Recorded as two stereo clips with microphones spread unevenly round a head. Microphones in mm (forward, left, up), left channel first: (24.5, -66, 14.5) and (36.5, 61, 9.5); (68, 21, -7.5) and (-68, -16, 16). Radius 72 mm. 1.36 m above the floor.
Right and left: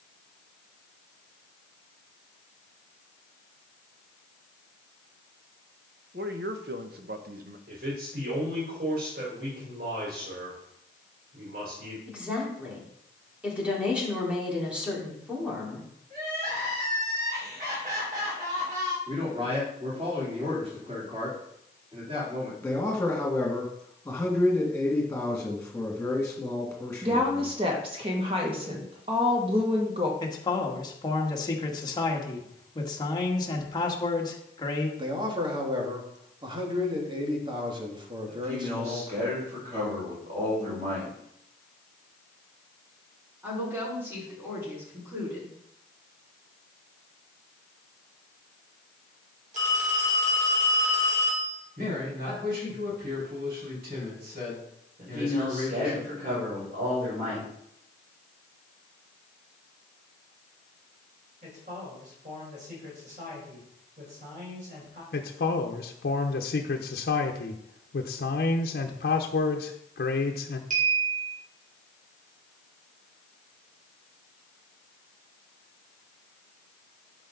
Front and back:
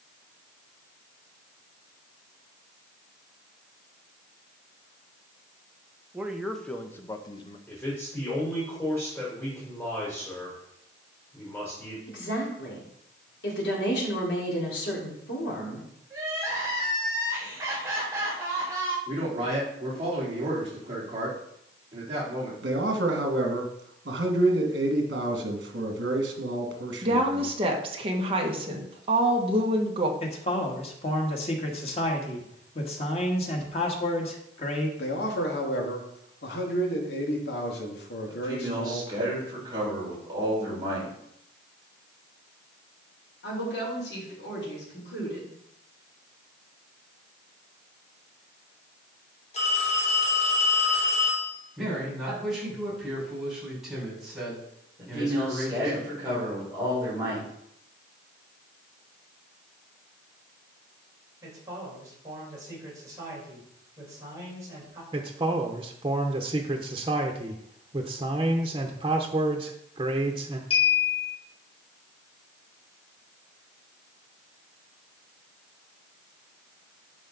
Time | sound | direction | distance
6.1 | a man speaking | 115° left | 1.1 m
7.7 | a man speaking | 95° left | 4 m
12.1 | a woman speaking | 5° left | 3.5 m
16.1 | crying | 120° left | 4.5 m
19.1 | a man speaking | 140° left | 3 m
22.6 | a man speaking | straight behind | 1.9 m
27.0 | a woman speaking | 140° left | 1.7 m
30.2 | a man speaking | 35° right | 1.8 m
35.0 | a man speaking | 30° left | 2 m
38.3 | a man speaking | 135° left | 5 m
43.4 | a woman speaking | 10° left | 4.5 m
49.5 | a phone ringing | 60° left | 3.5 m
51.8 | a man speaking | 110° left | 5.5 m
55.0 | a man speaking | 120° left | 4.5 m
61.4 | a man speaking | 130° left | 5 m
65.1 | a man speaking | 100° right | 0.8 m
70.7 | a clink | 70° left | 3 m